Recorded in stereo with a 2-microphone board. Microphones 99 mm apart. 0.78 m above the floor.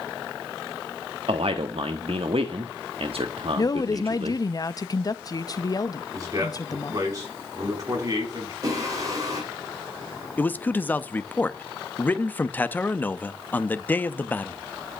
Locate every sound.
1.3 s a man speaking: 70° right (ahead or behind), 1.0 m
3.6 s a woman speaking: 40° left (ahead or behind), 0.6 m
6.1 s a man speaking: 40° right (ahead or behind), 6 m
8.6 s singing: 40° right (ahead or behind), 7 m
10.4 s a man speaking: 20° left (ahead or behind), 0.7 m